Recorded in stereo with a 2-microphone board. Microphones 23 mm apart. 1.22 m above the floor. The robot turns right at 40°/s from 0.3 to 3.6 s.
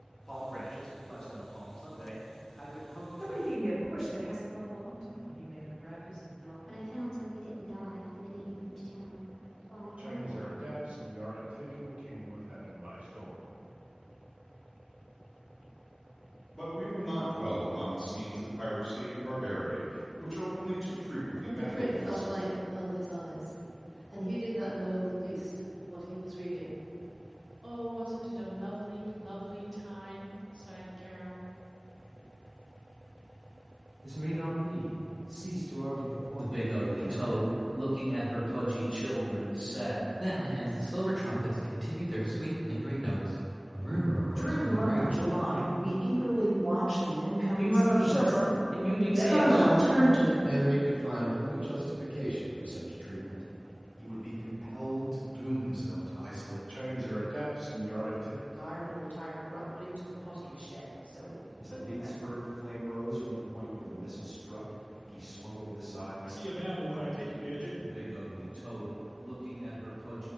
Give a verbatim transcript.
Palm branches can rest on palm someday, as it comes How many feet do you have to push It has this? come a long time, man. The practice is But I found so we didn't die from the heat from each town. Why? Chinese air attacks in the Arctic thinking the king was having my story. But we will not dwell upon the scenes of piracy and barbarity, which are only too frequently I'm afraid it felt like on his eyes, and he did not know the least what he was reading. Oh, wasn't it a lovely, lovely time, sighed Carol. This may not be. Cease to argue the point. The toad, looking at her pudgy children, said, Then, as the silver trumpets continued their sweet lingering notes, a murmur During the month of July, we eagerly watched the incoming steamers. And you Scarlet turned to him. Henry could find no justification for such treatment. He would be compelled to doom himself to isolate Chinese air attacks in the Arctic. Tired of the tiger grunt put into the potting shed, so... As a big spurt of flame rose from the point where the missile struck, he swung over the side. I see a map of what I take you, Midget. The big ugly toad, looking at her pudgy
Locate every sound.
0.3 s a man speaking: 15° left (ahead or behind), 0.5 m
3.2 s a woman speaking: 5° left (ahead or behind), 1.1 m; by 4.4 s 10° right (ahead or behind), 1.1 m
4.5 s a woman speaking: 15° right (ahead or behind), 1.8 m
6.7 s a woman speaking: 20° left (ahead or behind), 1.0 m
10.0 s a man speaking: 70° right (ahead or behind), 0.8 m
16.5 s a man speaking: 20° left (ahead or behind), 1.0 m
21.4 s a woman speaking: 5° left (ahead or behind), 1.3 m
27.6 s a woman speaking: 40° right (ahead or behind), 0.6 m
34.0 s a man speaking: 5° right (ahead or behind), 1.4 m
36.4 s a man speaking: 30° right (ahead or behind), 1.2 m
40.2 s a man speaking: 30° left (ahead or behind), 0.7 m
44.4 s a woman speaking: 50° right (ahead or behind), 1.0 m
47.5 s a woman speaking: 15° left (ahead or behind), 0.6 m
49.1 s a woman speaking: 5° right (ahead or behind), 0.9 m
50.5 s a man speaking: 75° right (ahead or behind), 0.9 m
54.0 s a man speaking: 30° left (ahead or behind), 1.5 m
56.7 s a man speaking: 30° left (ahead or behind), 1.7 m
58.4 s a woman speaking: 55° left (ahead or behind), 0.7 m
61.6 s a man speaking: 15° right (ahead or behind), 1.7 m
66.2 s a man speaking: 40° right (ahead or behind), 1.0 m
67.8 s a man speaking: 50° right (ahead or behind), 1.1 m